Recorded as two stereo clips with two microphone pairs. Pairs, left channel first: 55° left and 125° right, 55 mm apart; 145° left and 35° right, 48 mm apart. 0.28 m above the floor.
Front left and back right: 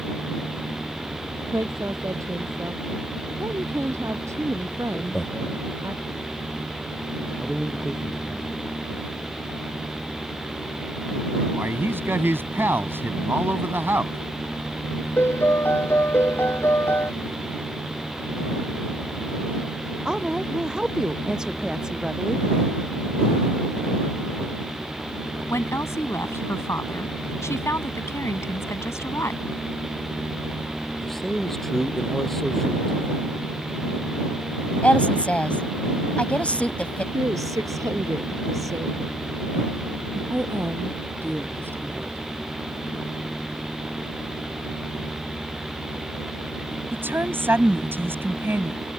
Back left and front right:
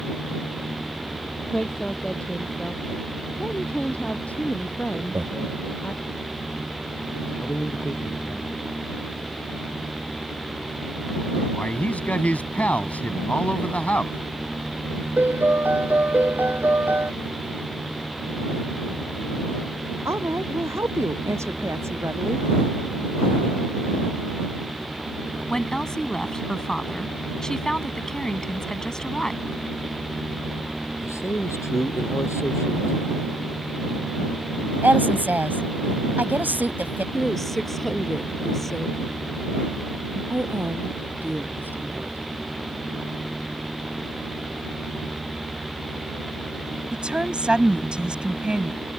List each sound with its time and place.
1.5 s a woman speaking: 145° right; by 5.9 s 160° right
4.9 s laughter: 15° right
7.4 s a man speaking: 150° left
11.5 s a man speaking: 165° right
15.2 s a piano: 10° left
20.1 s a woman speaking: 50° right
25.5 s a woman speaking: 70° left
31.0 s a man speaking: 140° left
34.8 s a woman speaking: 5° right
37.1 s a woman speaking: 130° right
40.3 s a woman speaking: 80° right
46.9 s a woman speaking: 95° right